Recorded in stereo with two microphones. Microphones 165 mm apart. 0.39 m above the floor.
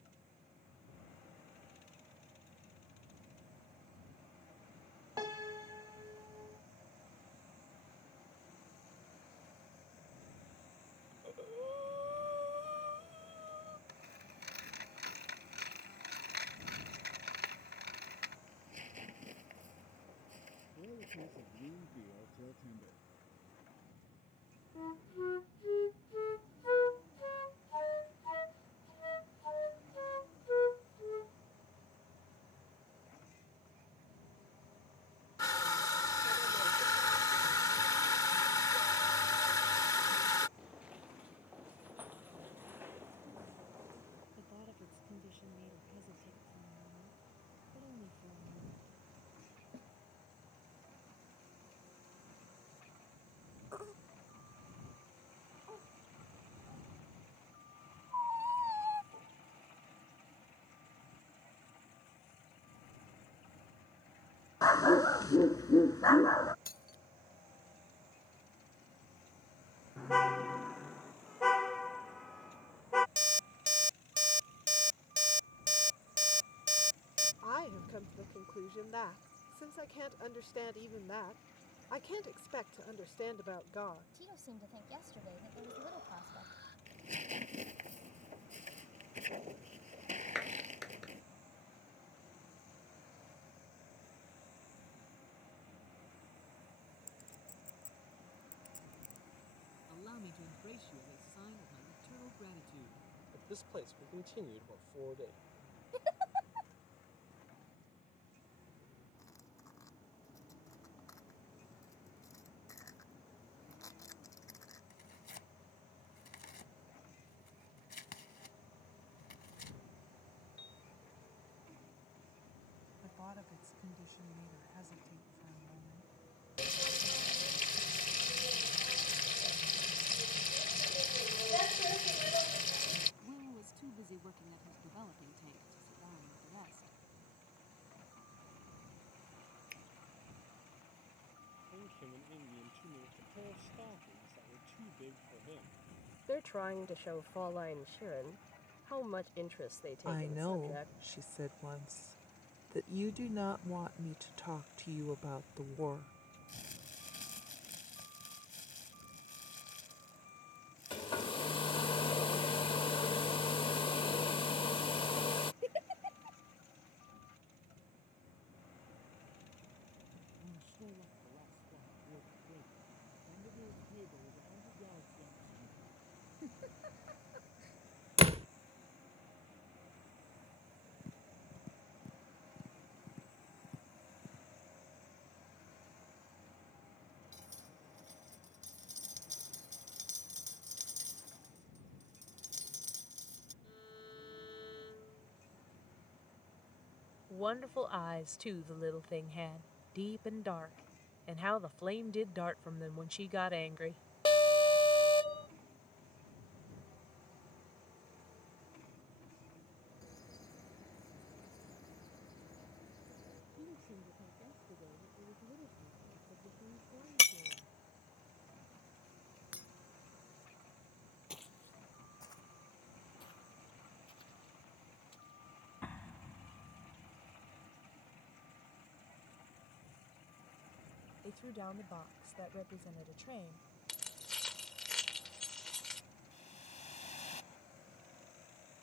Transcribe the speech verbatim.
Royal Case of Green Veal till tender. The thought of its condition made her hesitate for a moment, but only for a moment. I have come to the conclusion that, since I can't understand even that, I can't expect to understand about God. Tito seemed to think yesterday that there was little prospect. Allow me to embrace you as a sign of my eternal gratitude. But this place will continue about four days. The thought of its condition made her hesitate for a moment. Will was too busy working at his developing tank to sit down with the rest. Ocean and Indian tunic to pull stockings that were too big for him. They're trying to show Fraulein Sharon how much interest they take I in the subject. I know, she said once, that you do not want me to talk to you about the war. Wonderful eyes, too, the little thing had, deep and dark, and how the flame did dart from them when she got angry. He seemed to think yesterday that there was little prospect of the things going for him. They threw down the box that represented a train.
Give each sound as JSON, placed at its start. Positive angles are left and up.
{"t": 5.2, "sound": "a piano", "side_deg": -25}
{"t": 11.1, "sound": "breathing", "side_deg": -45}
{"t": 13.9, "sound": "a dropped coin", "side_deg": -80}
{"t": 18.5, "sound": "tearing paper", "side_deg": -50}
{"t": 20.8, "sound": "a man speaking", "side_deg": 50}
{"t": 24.8, "sound": "a flute", "side_deg": 30}
{"t": 35.4, "sound": "crushing", "side_deg": 20}
{"t": 40.6, "sound": "footsteps", "side_deg": -5}
{"t": 44.4, "sound": "a woman speaking", "side_deg": -50}
{"t": 49.7, "sound": "a snare drum", "side_deg": -85}
{"t": 53.7, "sound": "a baby crying", "side_deg": -15}
{"t": 59.1, "sound": "a piano", "side_deg": -75}
{"t": 64.6, "sound": "a dog barking", "side_deg": 20}
{"t": 66.7, "sound": "breaking glass", "side_deg": 65}
{"t": 70.0, "sound": "a car horn", "side_deg": 0}
{"t": 73.2, "sound": "an alarm clock", "side_deg": -50}
{"t": 77.4, "sound": "a woman speaking", "side_deg": 30}
{"t": 84.1, "sound": "a woman speaking", "side_deg": -25}
{"t": 85.5, "sound": "a shout", "side_deg": -85}
{"t": 86.9, "sound": "tearing paper", "side_deg": -50}
{"t": 90.3, "sound": "a clap", "side_deg": 0}
{"t": 97.1, "sound": "a clink", "side_deg": -50}
{"t": 99.9, "sound": "a man speaking", "side_deg": 30}
{"t": 103.3, "sound": "a man speaking", "side_deg": -30}
{"t": 105.9, "sound": "a giggle", "side_deg": -20}
{"t": 109.1, "sound": "cutlery clinking", "side_deg": 20}
{"t": 114.9, "sound": "tearing paper", "side_deg": 70}
{"t": 120.6, "sound": "a piano", "side_deg": 25}
{"t": 123.0, "sound": "a woman speaking", "side_deg": -20}
{"t": 126.6, "sound": "frying", "side_deg": 55}
{"t": 133.2, "sound": "a woman speaking", "side_deg": -35}
{"t": 139.7, "sound": "a finger snap", "side_deg": -65}
{"t": 141.7, "sound": "a man speaking", "side_deg": -45}
{"t": 146.3, "sound": "a woman speaking", "side_deg": 15}
{"t": 150.1, "sound": "a woman speaking", "side_deg": -15}
{"t": 156.5, "sound": "crumpling", "side_deg": 55}
{"t": 160.9, "sound": "a hair dryer", "side_deg": 30}
{"t": 165.6, "sound": "a giggle", "side_deg": -40}
{"t": 170.4, "sound": "a man speaking", "side_deg": -50}
{"t": 176.4, "sound": "a giggle", "side_deg": -70}
{"t": 178.2, "sound": "a door slam", "side_deg": -35}
{"t": 181.0, "sound": "tapping", "side_deg": 55}
{"t": 187.3, "sound": "cutlery clinking", "side_deg": -45}
{"t": 193.6, "sound": "a violin", "side_deg": 30}
{"t": 197.3, "sound": "a woman speaking", "side_deg": -5}
{"t": 204.2, "sound": "an alarm", "side_deg": 30}
{"t": 210.0, "sound": "a bird", "side_deg": 20}
{"t": 213.5, "sound": "a woman speaking", "side_deg": -35}
{"t": 217.2, "sound": "breaking glass", "side_deg": 40}
{"t": 219.5, "sound": "breaking glass", "side_deg": -10}
{"t": 221.3, "sound": "footsteps", "side_deg": -5}
{"t": 225.8, "sound": "an explosion", "side_deg": 10}
{"t": 231.2, "sound": "a woman speaking", "side_deg": 30}
{"t": 233.9, "sound": "keys jangling", "side_deg": 5}
{"t": 236.3, "sound": "a whoosh", "side_deg": 45}